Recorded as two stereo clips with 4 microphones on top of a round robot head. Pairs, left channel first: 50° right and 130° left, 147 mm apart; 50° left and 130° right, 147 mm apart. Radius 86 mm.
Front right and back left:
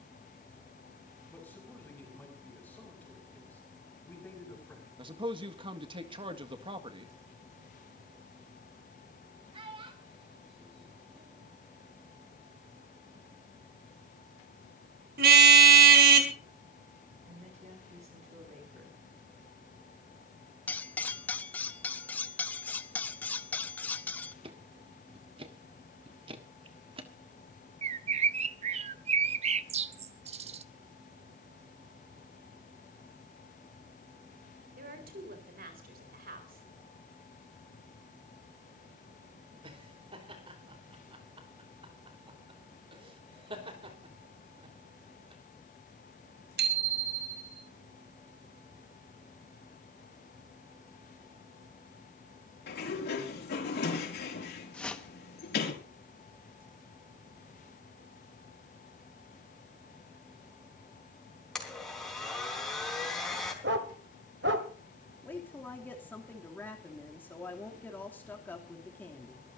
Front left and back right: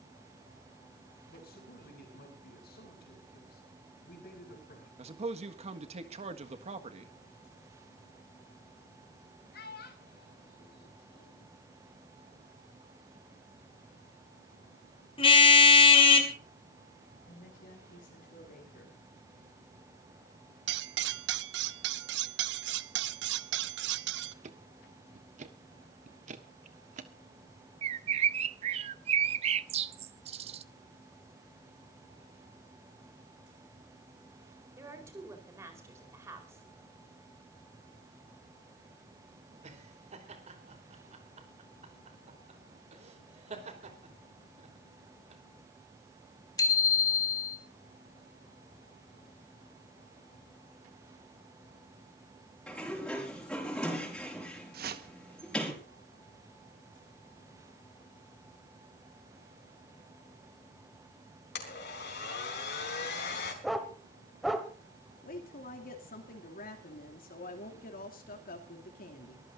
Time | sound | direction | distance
1.3 | a man speaking | 30° left | 5.5 m
5.0 | a man speaking | 175° right | 1.7 m
9.5 | a child speaking | 70° left | 4 m
15.2 | a car horn | 105° left | 2.5 m
17.2 | a woman speaking | 85° left | 8.5 m
20.7 | cutlery clinking | 130° right | 0.6 m
24.4 | ticking | 175° right | 1.5 m
27.8 | a bird | straight behind | 0.5 m
34.8 | a woman speaking | 155° left | 4 m
39.6 | laughter | 175° right | 4 m
46.6 | a bicycle bell | 120° left | 3 m
52.7 | a sliding door | 35° right | 5.5 m
54.7 | a whoosh | 135° right | 1.5 m
61.5 | a blender | 35° left | 4 m
63.6 | a dog barking | 140° left | 1.5 m
65.2 | a woman speaking | 25° left | 2.5 m